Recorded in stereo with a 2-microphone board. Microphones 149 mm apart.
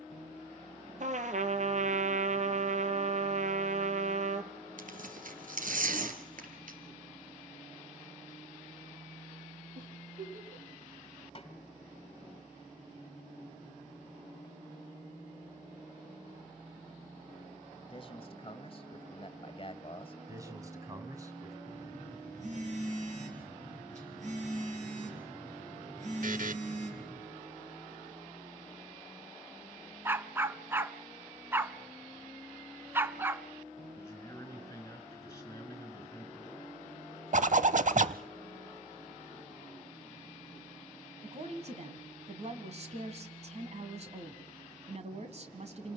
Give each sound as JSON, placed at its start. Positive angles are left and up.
{"t": 1.0, "sound": "a trumpet", "side_deg": -55, "distance_m": 1.2}
{"t": 4.8, "sound": "tearing paper", "side_deg": -65, "distance_m": 2.5}
{"t": 9.8, "sound": "a giggle", "side_deg": -70, "distance_m": 8.5}
{"t": 11.3, "sound": "a snare drum", "side_deg": 35, "distance_m": 2.0}
{"t": 17.9, "sound": "a man speaking", "side_deg": 35, "distance_m": 1.3}
{"t": 20.3, "sound": "a man speaking", "side_deg": -25, "distance_m": 2.5}
{"t": 21.7, "sound": "a phone buzzing", "side_deg": -55, "distance_m": 6.0}
{"t": 26.2, "sound": "a buzzer", "side_deg": -65, "distance_m": 0.5}
{"t": 30.1, "sound": "a dog barking", "side_deg": -15, "distance_m": 0.8}
{"t": 34.0, "sound": "a man speaking", "side_deg": 20, "distance_m": 4.5}
{"t": 37.3, "sound": "a zipper", "side_deg": -60, "distance_m": 0.7}
{"t": 41.2, "sound": "a woman speaking", "side_deg": -50, "distance_m": 2.0}